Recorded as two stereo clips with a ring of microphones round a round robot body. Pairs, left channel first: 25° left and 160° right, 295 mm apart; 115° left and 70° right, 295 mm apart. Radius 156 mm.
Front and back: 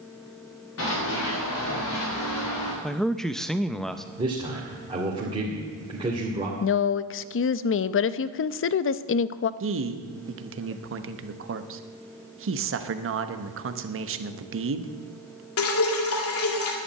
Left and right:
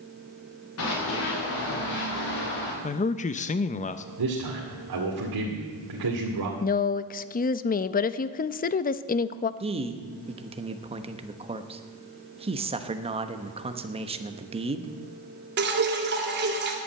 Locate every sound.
0.8 s running footsteps: 70° left, 6 m; by 2.7 s 60° left, 6 m
2.8 s a man speaking: 110° left, 0.5 m
4.2 s a man speaking: 85° right, 2 m
6.6 s a woman speaking: 60° left, 0.5 m
9.6 s a man speaking: 130° right, 1.1 m
15.6 s dripping: 15° right, 2 m